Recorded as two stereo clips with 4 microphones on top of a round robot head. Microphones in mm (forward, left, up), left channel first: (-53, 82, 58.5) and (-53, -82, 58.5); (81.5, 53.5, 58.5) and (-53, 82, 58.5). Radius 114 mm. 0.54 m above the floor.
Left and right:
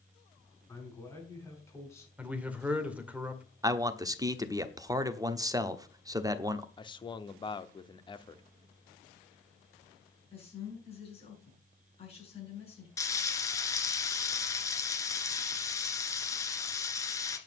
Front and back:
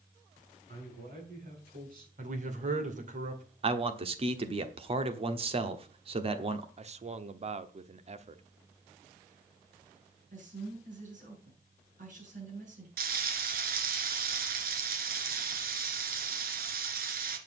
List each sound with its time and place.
0.7 s a man speaking: 165° left, 5.5 m
2.2 s a man speaking: 170° right, 2 m
3.6 s a man speaking: 155° right, 1.2 m
6.8 s a man speaking: 145° left, 1.0 m
10.3 s a woman speaking: 145° left, 6.5 m
13.0 s frying: 160° left, 1.5 m